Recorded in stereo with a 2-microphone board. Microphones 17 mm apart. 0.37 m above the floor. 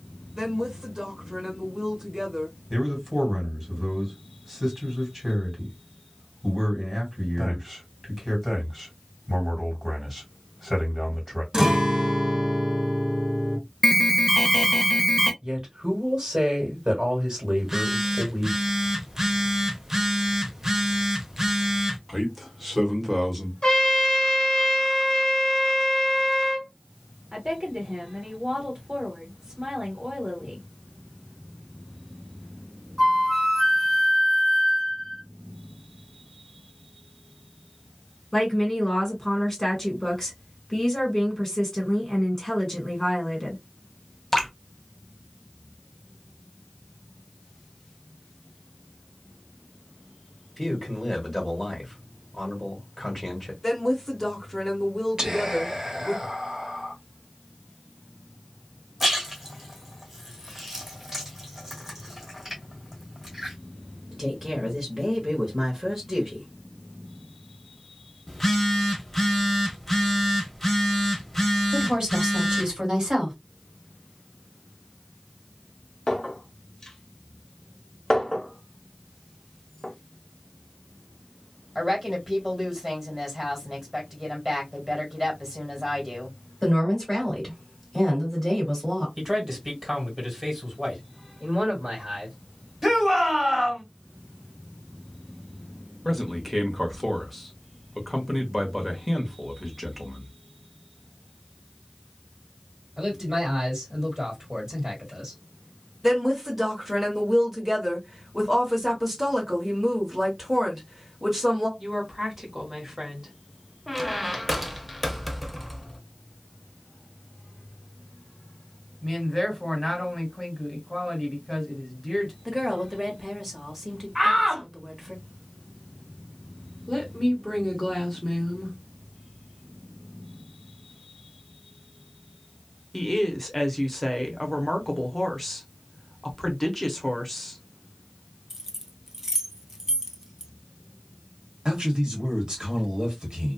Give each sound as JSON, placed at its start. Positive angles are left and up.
{"t": 0.4, "sound": "a woman speaking", "side_deg": -30, "distance_m": 1.0}
{"t": 2.7, "sound": "a man speaking", "side_deg": -10, "distance_m": 2.0}
{"t": 7.4, "sound": "a man speaking", "side_deg": -10, "distance_m": 1.8}
{"t": 11.5, "sound": "a guitar", "side_deg": -40, "distance_m": 1.0}
{"t": 13.8, "sound": "an alarm", "side_deg": 15, "distance_m": 0.7}
{"t": 15.4, "sound": "a woman speaking", "side_deg": -45, "distance_m": 1.7}
{"t": 17.6, "sound": "a phone buzzing", "side_deg": -20, "distance_m": 0.5}
{"t": 22.1, "sound": "a man speaking", "side_deg": 0, "distance_m": 1.1}
{"t": 23.6, "sound": "a trumpet", "side_deg": 55, "distance_m": 1.2}
{"t": 27.3, "sound": "a woman speaking", "side_deg": -35, "distance_m": 1.3}
{"t": 33.0, "sound": "a flute", "side_deg": -10, "distance_m": 1.7}
{"t": 38.3, "sound": "a woman speaking", "side_deg": 35, "distance_m": 1.3}
{"t": 44.3, "sound": "dripping", "side_deg": 20, "distance_m": 0.8}
{"t": 50.6, "sound": "a man speaking", "side_deg": 5, "distance_m": 1.2}
{"t": 53.6, "sound": "a woman speaking", "side_deg": 20, "distance_m": 0.8}
{"t": 55.2, "sound": "whispering", "side_deg": -35, "distance_m": 1.0}
{"t": 59.0, "sound": "a splash", "side_deg": -10, "distance_m": 1.7}
{"t": 64.1, "sound": "a woman speaking", "side_deg": -15, "distance_m": 1.0}
{"t": 68.3, "sound": "a phone buzzing", "side_deg": 15, "distance_m": 0.9}
{"t": 71.7, "sound": "a woman speaking", "side_deg": -40, "distance_m": 1.8}
{"t": 76.1, "sound": "a clink", "side_deg": 45, "distance_m": 0.8}
{"t": 81.8, "sound": "a woman speaking", "side_deg": -10, "distance_m": 1.6}
{"t": 86.6, "sound": "a woman speaking", "side_deg": 20, "distance_m": 1.7}
{"t": 89.2, "sound": "a man speaking", "side_deg": -10, "distance_m": 1.8}
{"t": 91.4, "sound": "a man speaking", "side_deg": -40, "distance_m": 1.6}
{"t": 92.8, "sound": "a shout", "side_deg": -10, "distance_m": 1.9}
{"t": 96.0, "sound": "a man speaking", "side_deg": 5, "distance_m": 0.9}
{"t": 103.0, "sound": "a man speaking", "side_deg": -35, "distance_m": 1.6}
{"t": 106.0, "sound": "a woman speaking", "side_deg": -5, "distance_m": 1.4}
{"t": 111.8, "sound": "a woman speaking", "side_deg": -20, "distance_m": 1.2}
{"t": 113.9, "sound": "a squeak", "side_deg": 0, "distance_m": 0.5}
{"t": 119.0, "sound": "a man speaking", "side_deg": 10, "distance_m": 1.3}
{"t": 122.5, "sound": "a woman speaking", "side_deg": -5, "distance_m": 1.2}
{"t": 124.2, "sound": "a shout", "side_deg": -5, "distance_m": 1.6}
{"t": 126.9, "sound": "a woman speaking", "side_deg": 10, "distance_m": 1.4}
{"t": 132.9, "sound": "a woman speaking", "side_deg": 20, "distance_m": 0.8}
{"t": 138.5, "sound": "keys jangling", "side_deg": -15, "distance_m": 0.5}
{"t": 141.7, "sound": "a man speaking", "side_deg": -50, "distance_m": 1.6}